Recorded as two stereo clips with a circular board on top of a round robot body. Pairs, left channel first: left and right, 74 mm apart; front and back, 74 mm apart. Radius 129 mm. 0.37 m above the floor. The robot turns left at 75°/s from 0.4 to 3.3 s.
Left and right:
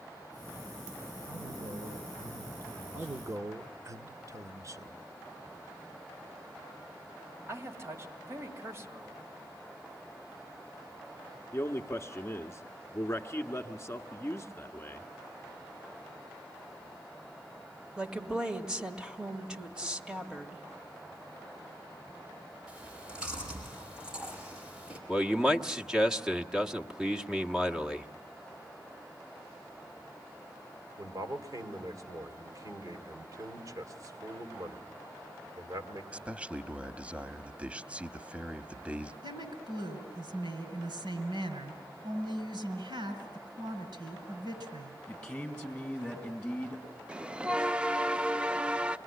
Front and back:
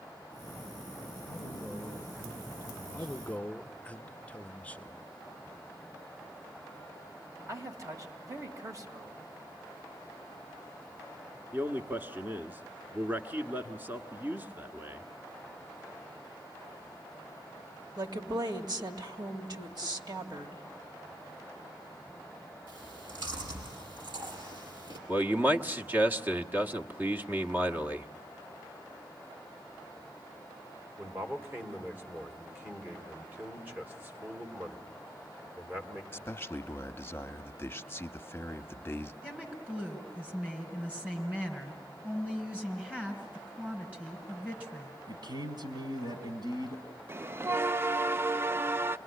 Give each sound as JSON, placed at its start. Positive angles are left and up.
{"t": 1.3, "sound": "a man speaking", "azimuth_deg": -25, "distance_m": 7.0}
{"t": 2.9, "sound": "a man speaking", "azimuth_deg": -40, "distance_m": 1.5}
{"t": 7.5, "sound": "a man speaking", "azimuth_deg": -140, "distance_m": 3.0}
{"t": 11.5, "sound": "a man speaking", "azimuth_deg": 135, "distance_m": 1.8}
{"t": 18.0, "sound": "a woman speaking", "azimuth_deg": -170, "distance_m": 2.0}
{"t": 22.7, "sound": "chewing", "azimuth_deg": -170, "distance_m": 5.0}
{"t": 25.1, "sound": "a man speaking", "azimuth_deg": -165, "distance_m": 1.4}
{"t": 31.0, "sound": "a man speaking", "azimuth_deg": -120, "distance_m": 2.5}
{"t": 36.1, "sound": "a man speaking", "azimuth_deg": -30, "distance_m": 1.0}
{"t": 39.2, "sound": "a woman speaking", "azimuth_deg": -110, "distance_m": 4.5}
{"t": 45.1, "sound": "a man speaking", "azimuth_deg": 165, "distance_m": 4.0}
{"t": 47.1, "sound": "a bell", "azimuth_deg": -155, "distance_m": 0.6}